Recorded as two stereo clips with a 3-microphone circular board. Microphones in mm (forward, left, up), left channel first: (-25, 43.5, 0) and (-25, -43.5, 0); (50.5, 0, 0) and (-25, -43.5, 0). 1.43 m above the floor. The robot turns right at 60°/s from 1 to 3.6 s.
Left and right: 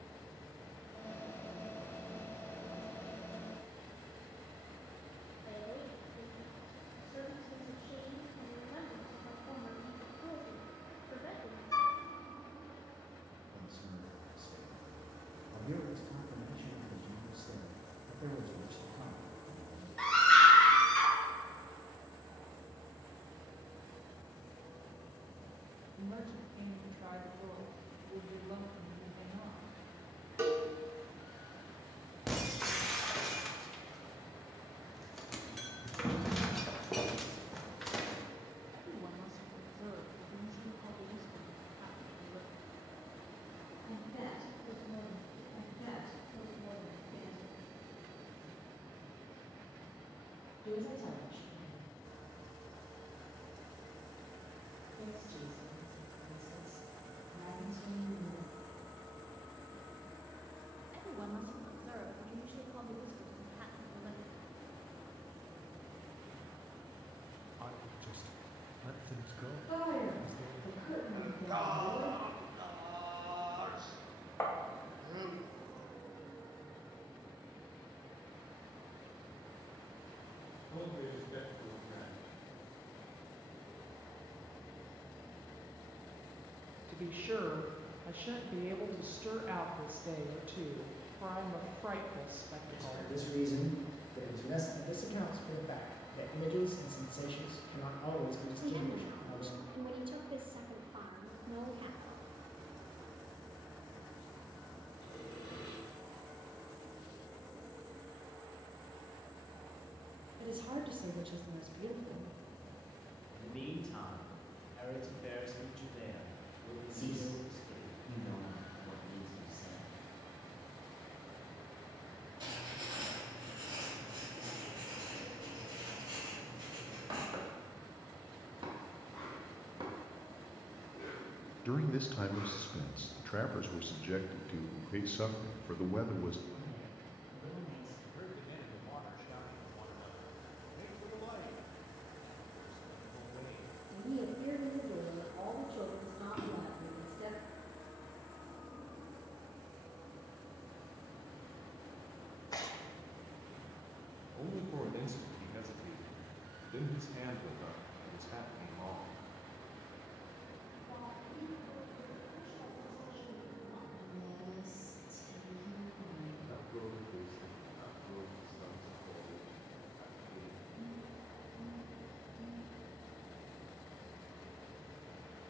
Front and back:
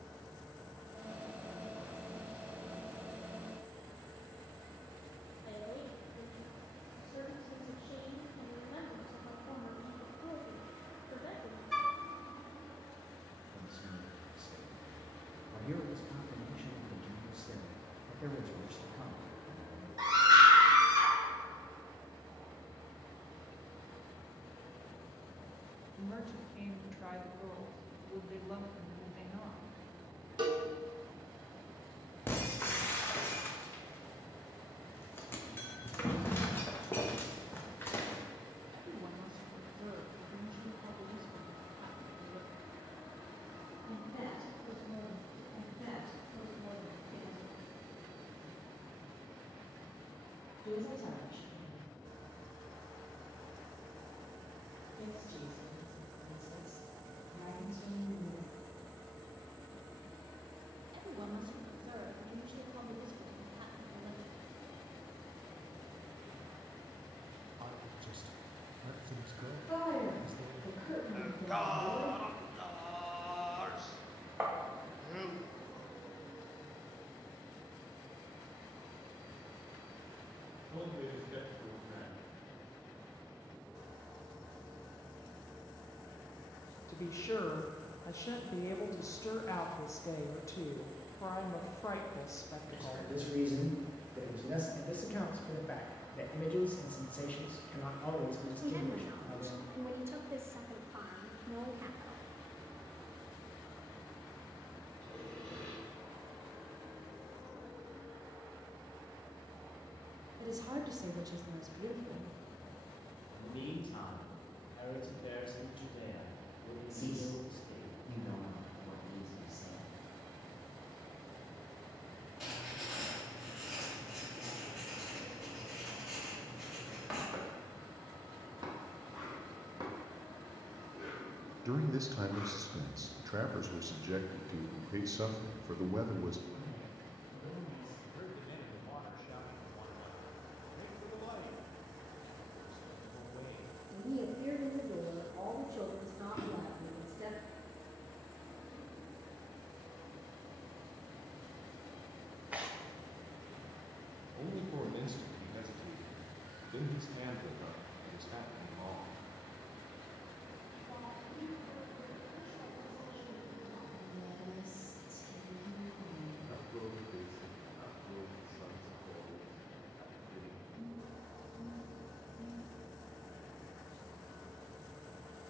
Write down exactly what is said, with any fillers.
Concerned, said, "I hear it was confirmation of the general said that there was worse to come." The merchant came to try the gold. Would they love him, would they not? Everyone must have observed the ancient obelisk on the path of the river. And that was more than, and that was more than fair. 就在下面去。Yes, Jesus, he says, guidance from you. Everyone must have observed the unusual obelisk on the path of the river. I just let things go. Fire! The curtain is down. Guards! Help! Only a respectful man. To be sure, I shan't be able to stir out this day or two, for I am a frightful spectacle. For this reason, there is this, this accounts for the fact that images and sensations cannot always be distinguished. We have knowledge, and when you took this second farm, no capital. It is hard to say which is the most beautiful. In the meantime, Herod's affairs in Judea will be still stable. You know not what needs to be said. During this time of suspense, the trappers were subjected to great suffering, for the weather was cloudy, a little hazy. They heard the men in the water shouting to one another, "Make for the light!" And there was but little way. When he appeared in the door, all the children stopped laughing and stepped. Only for an instant he hesitated. Then his hand went up, and his hat came off. Why, you were here. What shall I console you now? Let us take him away. Approach Basic, approach sons of Horus, at will.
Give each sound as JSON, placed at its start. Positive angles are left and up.
{"t": 5.5, "sound": "a woman speaking", "azimuth_deg": 40, "distance_m": 0.6}
{"t": 11.7, "sound": "a flute", "azimuth_deg": 120, "distance_m": 0.5}
{"t": 13.5, "sound": "a man speaking", "azimuth_deg": -70, "distance_m": 1.2}
{"t": 20.0, "sound": "a scream", "azimuth_deg": 170, "distance_m": 1.5}
{"t": 26.0, "sound": "a woman speaking", "azimuth_deg": -60, "distance_m": 0.7}
{"t": 30.4, "sound": "a cowbell", "azimuth_deg": -145, "distance_m": 0.9}
{"t": 32.3, "sound": "breaking glass", "azimuth_deg": 5, "distance_m": 0.7}
{"t": 38.7, "sound": "a woman speaking", "azimuth_deg": -135, "distance_m": 0.8}
{"t": 43.9, "sound": "a woman speaking", "azimuth_deg": 65, "distance_m": 1.5}
{"t": 45.5, "sound": "a woman speaking", "azimuth_deg": 120, "distance_m": 3.0}
{"t": 50.6, "sound": "a woman speaking", "azimuth_deg": 65, "distance_m": 0.9}
{"t": 55.0, "sound": "a woman speaking", "azimuth_deg": -30, "distance_m": 1.5}
{"t": 60.9, "sound": "a woman speaking", "azimuth_deg": -160, "distance_m": 0.7}
{"t": 67.6, "sound": "a man speaking", "azimuth_deg": -165, "distance_m": 0.5}
{"t": 69.7, "sound": "a woman speaking", "azimuth_deg": 90, "distance_m": 1.2}
{"t": 71.1, "sound": "singing", "azimuth_deg": -60, "distance_m": 0.5}
{"t": 74.4, "sound": "tapping", "azimuth_deg": 150, "distance_m": 0.8}
{"t": 80.7, "sound": "a man speaking", "azimuth_deg": 145, "distance_m": 1.7}
{"t": 86.9, "sound": "a woman speaking", "azimuth_deg": -20, "distance_m": 0.6}
{"t": 92.7, "sound": "a man speaking", "azimuth_deg": 140, "distance_m": 1.7}
{"t": 94.8, "sound": "a man speaking", "azimuth_deg": 105, "distance_m": 1.0}
{"t": 98.6, "sound": "a woman speaking", "azimuth_deg": -85, "distance_m": 0.7}
{"t": 105.0, "sound": "sawing", "azimuth_deg": 105, "distance_m": 3.0}
{"t": 110.4, "sound": "a woman speaking", "azimuth_deg": -105, "distance_m": 0.7}
{"t": 113.3, "sound": "a man speaking", "azimuth_deg": 10, "distance_m": 1.0}
{"t": 116.9, "sound": "a man speaking", "azimuth_deg": 85, "distance_m": 2.0}
{"t": 122.4, "sound": "writing", "azimuth_deg": -65, "distance_m": 2.0}
{"t": 127.3, "sound": "chopping", "azimuth_deg": -110, "distance_m": 1.1}
{"t": 129.1, "sound": "a whoosh", "azimuth_deg": 130, "distance_m": 3.0}
{"t": 131.7, "sound": "a man speaking", "azimuth_deg": 165, "distance_m": 0.6}
{"t": 136.5, "sound": "a man speaking", "azimuth_deg": 0, "distance_m": 2.0}
{"t": 138.1, "sound": "a man speaking", "azimuth_deg": 60, "distance_m": 0.8}
{"t": 143.9, "sound": "a woman speaking", "azimuth_deg": -95, "distance_m": 0.6}
{"t": 146.3, "sound": "a drawer", "azimuth_deg": -15, "distance_m": 1.6}
{"t": 152.5, "sound": "tearing paper", "azimuth_deg": 140, "distance_m": 0.5}
{"t": 154.3, "sound": "a man speaking", "azimuth_deg": -145, "distance_m": 0.7}
{"t": 160.8, "sound": "a woman speaking", "azimuth_deg": 100, "distance_m": 2.5}
{"t": 163.9, "sound": "a woman speaking", "azimuth_deg": 30, "distance_m": 2.5}
{"t": 166.3, "sound": "a man speaking", "azimuth_deg": 95, "distance_m": 1.0}
{"t": 170.7, "sound": "a phone buzzing", "azimuth_deg": 165, "distance_m": 1.7}